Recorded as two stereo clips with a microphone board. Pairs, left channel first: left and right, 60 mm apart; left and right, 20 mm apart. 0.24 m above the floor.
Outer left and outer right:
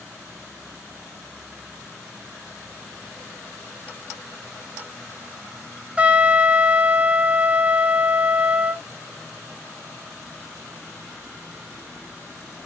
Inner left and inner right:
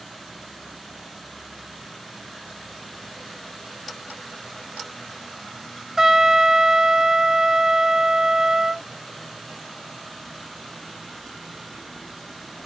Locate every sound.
6.0 s a trumpet: 25° right (ahead or behind), 0.6 m